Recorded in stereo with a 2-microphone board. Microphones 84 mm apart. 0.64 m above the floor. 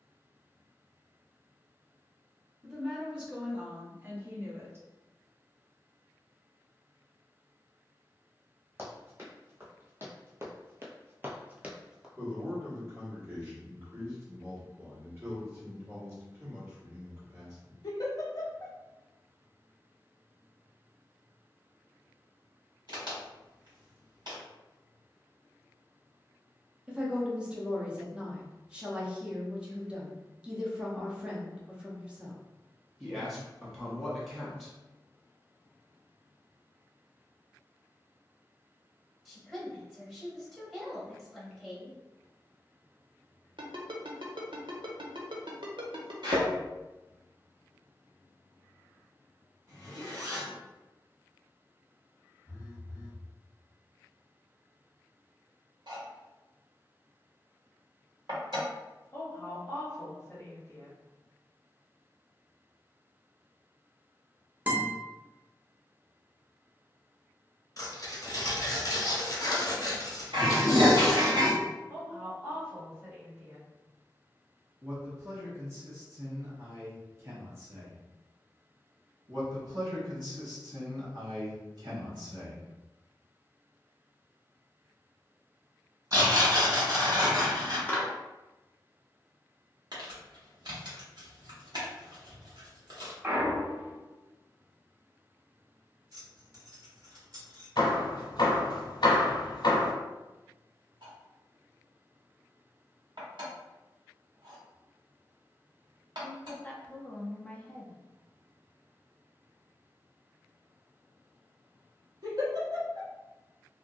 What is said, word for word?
The matter was going on, and he knew it. So the work of the congregation increased and multiplied until it seemed almost too much for human capacity. If I go to Mister Lorry's at nine, shall I hear what you have done, either from our friend or from yourself? He asked upon what account. She couldn't answer. She was too ill, explained Katie. Oh, how awful, said Anthea. Oh, how awful, said Anthea. What the pleasure consists in, I cannot say. What the pleasure consists in, I cannot say. Who put that pillow under my head?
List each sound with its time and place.
2.6 s a woman speaking: 10° right (ahead or behind), 1.3 m; by 4.8 s 30° right (ahead or behind), 0.7 m
8.8 s running footsteps: 30° right (ahead or behind), 1.6 m; by 12.1 s 10° right (ahead or behind), 0.7 m
12.2 s a man speaking: 35° right (ahead or behind), 1.5 m
17.8 s a giggle: 55° left (ahead or behind), 0.7 m
22.9 s a crack: 65° right (ahead or behind), 1.7 m
26.9 s a woman speaking: 15° right (ahead or behind), 0.7 m
33.0 s a man speaking: centre (ahead or behind), 0.8 m
39.2 s a woman speaking: 5° right (ahead or behind), 1.1 m
43.6 s a ringtone: 75° right (ahead or behind), 0.6 m
46.2 s a thud: 65° right (ahead or behind), 1.3 m
49.7 s a zipper: 60° right (ahead or behind), 1.7 m
52.5 s a phone buzzing: 35° right (ahead or behind), 1.2 m
55.9 s cutlery clinking: 65° right (ahead or behind), 1.3 m
59.1 s a woman speaking: 30° left (ahead or behind), 0.8 m
64.7 s a guitar: 20° right (ahead or behind), 1.0 m
67.8 s tearing paper: 45° left (ahead or behind), 1.0 m
70.3 s dishes clattering: 85° right, 1.8 m
71.9 s a woman speaking: 30° right (ahead or behind), 1.6 m
74.8 s a man speaking: 30° right (ahead or behind), 0.8 m
79.3 s a man speaking: 60° right (ahead or behind), 1.6 m
86.1 s tearing paper: 50° right (ahead or behind), 1.3 m
87.9 s a clap: 20° left (ahead or behind), 0.9 m
89.9 s crumpling: 60° right (ahead or behind), 1.2 m
93.2 s a clunk: 25° right (ahead or behind), 0.8 m
96.1 s keys jangling: 50° right (ahead or behind), 1.2 m
97.8 s hammering: 65° left (ahead or behind), 1.1 m
101.0 s cutlery clinking: 70° right (ahead or behind), 1.2 m
106.2 s a woman speaking: 15° left (ahead or behind), 0.5 m
112.2 s a giggle: 55° right (ahead or behind), 1.1 m